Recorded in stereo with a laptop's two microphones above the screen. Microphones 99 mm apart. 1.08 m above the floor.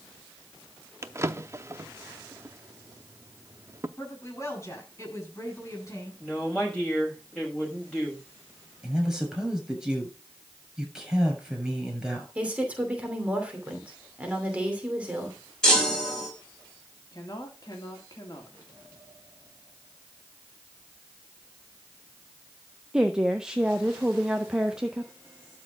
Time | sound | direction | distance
1.0 | a drawer | 30° right (ahead or behind) | 0.6 m
4.0 | a woman speaking | 30° left (ahead or behind) | 6 m
6.2 | a woman speaking | 10° left (ahead or behind) | 6.5 m
8.8 | a man speaking | 5° right (ahead or behind) | 7 m
12.3 | a woman speaking | 15° right (ahead or behind) | 2.5 m
15.6 | a chime | 10° left (ahead or behind) | 5.5 m
17.1 | a woman speaking | 40° left (ahead or behind) | 2 m
22.9 | a woman speaking | 5° right (ahead or behind) | 0.6 m